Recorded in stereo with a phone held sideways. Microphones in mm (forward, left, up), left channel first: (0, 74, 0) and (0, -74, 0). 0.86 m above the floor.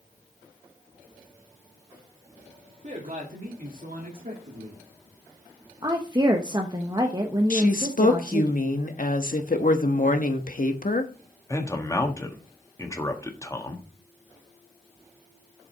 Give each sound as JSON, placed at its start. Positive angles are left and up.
{"t": 2.8, "sound": "a man speaking", "side_deg": -55, "distance_m": 2.0}
{"t": 5.8, "sound": "a woman speaking", "side_deg": -30, "distance_m": 0.8}
{"t": 7.5, "sound": "a woman speaking", "side_deg": 65, "distance_m": 1.0}
{"t": 11.5, "sound": "a man speaking", "side_deg": 20, "distance_m": 1.4}